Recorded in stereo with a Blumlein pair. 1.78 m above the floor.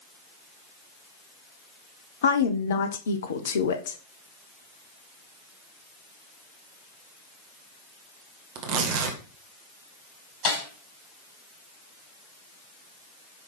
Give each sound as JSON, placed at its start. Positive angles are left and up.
{"t": 2.2, "sound": "a woman speaking", "azimuth_deg": 65, "distance_m": 1.2}
{"t": 8.6, "sound": "tearing paper", "azimuth_deg": -45, "distance_m": 1.9}
{"t": 10.4, "sound": "a snare drum", "azimuth_deg": 40, "distance_m": 4.0}